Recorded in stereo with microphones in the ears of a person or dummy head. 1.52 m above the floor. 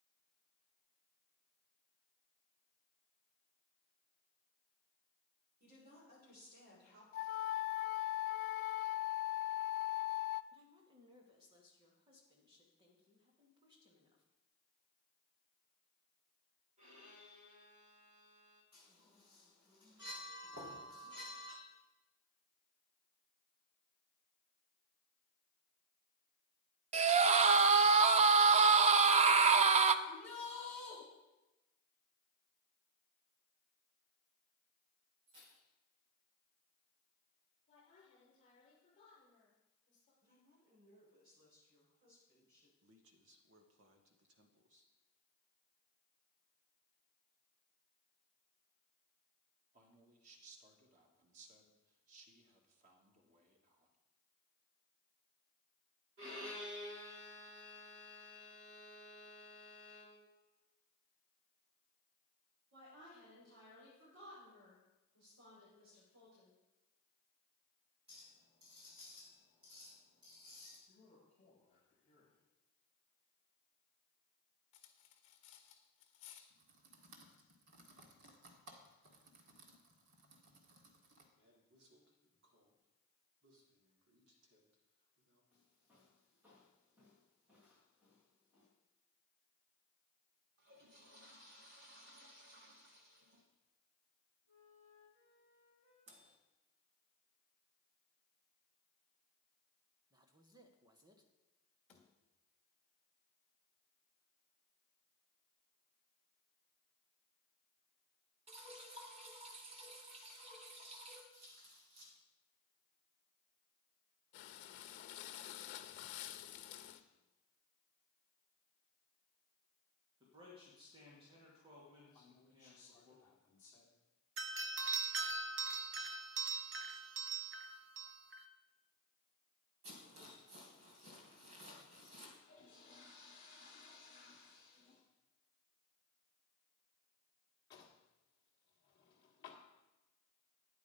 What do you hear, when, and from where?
5.6 s a woman speaking: 45° right (ahead or behind), 6 m; by 7.0 s 60° right (ahead or behind), 6.5 m
7.1 s a flute: 55° left (ahead or behind), 0.6 m
10.5 s a woman speaking: 25° right (ahead or behind), 2.5 m
16.8 s a violin: 40° right (ahead or behind), 2 m
18.7 s a chime: 25° right (ahead or behind), 7.5 m
20.5 s knocking: 80° right, 3.5 m
26.9 s a scream: 40° right (ahead or behind), 0.8 m
30.1 s a shout: 10° left (ahead or behind), 5.5 m
35.3 s keys jangling: 35° right (ahead or behind), 8 m
37.7 s a woman speaking: 40° left (ahead or behind), 6 m
40.2 s a woman speaking: 45° right (ahead or behind), 7.5 m
42.8 s a man speaking: 70° right (ahead or behind), 1.8 m
49.7 s a man speaking: 45° right (ahead or behind), 2.5 m
56.2 s a violin: 65° right (ahead or behind), 3 m
62.7 s a woman speaking: 80° right, 5 m
68.1 s a clink: 25° right (ahead or behind), 5.5 m
70.9 s a man speaking: 40° left (ahead or behind), 8 m
74.7 s cutlery clinking: 40° left (ahead or behind), 1.7 m
76.5 s typing on a keyboard: 50° right (ahead or behind), 1.6 m
81.4 s a man speaking: 85° right, 3.5 m
85.5 s footsteps: 5° right (ahead or behind), 5.5 m
90.6 s a toilet flushing: 55° right (ahead or behind), 1.6 m
94.5 s a flute: 60° right (ahead or behind), 4 m
96.1 s a microwave: 35° right (ahead or behind), 1.3 m
100.1 s a man speaking: 20° right (ahead or behind), 1.5 m
101.9 s a thud: 10° left (ahead or behind), 1.5 m
108.5 s dripping: 35° right (ahead or behind), 3 m
111.3 s tearing paper: 75° right (ahead or behind), 7 m
114.3 s breathing: 50° left (ahead or behind), 0.9 m
120.2 s a man speaking: 25° right (ahead or behind), 2.5 m
122.1 s a man speaking: 20° left (ahead or behind), 3.5 m
124.4 s a doorbell: 65° right (ahead or behind), 0.6 m
129.8 s a rattle: 40° right (ahead or behind), 3 m
132.4 s a toilet flushing: 40° left (ahead or behind), 5 m
137.7 s a drawer: 25° left (ahead or behind), 1.4 m